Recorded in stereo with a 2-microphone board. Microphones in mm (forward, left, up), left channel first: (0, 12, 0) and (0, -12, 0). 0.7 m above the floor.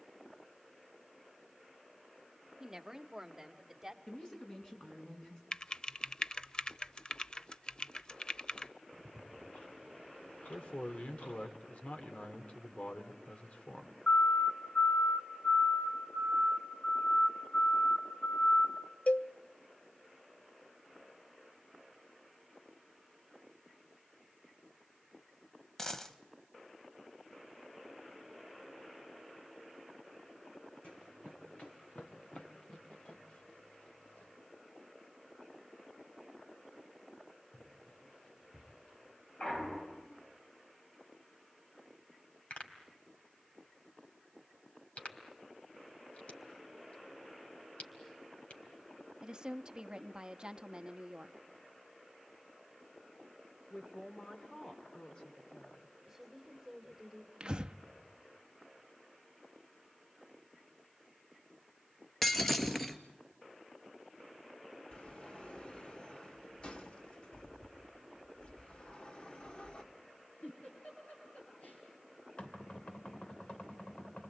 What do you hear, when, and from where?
2.6 s a woman speaking: 20° right (ahead or behind), 1.4 m; by 4.0 s 15° right (ahead or behind), 2.5 m
4.1 s a woman speaking: 30° left (ahead or behind), 6 m
5.5 s typing on a keyboard: 35° left (ahead or behind), 0.5 m
8.9 s ticking: 70° left (ahead or behind), 8 m
10.5 s a man speaking: 60° left (ahead or behind), 2.5 m
14.1 s a siren: 65° left (ahead or behind), 3 m; by 18.7 s 55° left (ahead or behind), 4.5 m
19.1 s a cowbell: 65° left (ahead or behind), 0.6 m
25.8 s a dropped coin: 20° left (ahead or behind), 1.0 m
30.8 s running footsteps: 55° left (ahead or behind), 2.5 m
37.5 s footsteps: 65° left (ahead or behind), 4 m; by 39.0 s 75° left (ahead or behind), 4.5 m
39.4 s a clunk: 45° left (ahead or behind), 5.5 m
42.5 s a pop: 60° left (ahead or behind), 3.5 m
49.2 s a woman speaking: 35° right (ahead or behind), 0.8 m
53.7 s a man speaking: 35° left (ahead or behind), 1.7 m
56.0 s a woman speaking: 5° right (ahead or behind), 2.5 m
57.4 s breathing: 35° right (ahead or behind), 0.7 m
62.2 s breaking glass: 10° left (ahead or behind), 1.5 m
64.9 s a sliding door: 45° left (ahead or behind), 2.0 m
70.4 s a giggle: 85° left, 8 m
72.4 s knocking: 55° left (ahead or behind), 2.5 m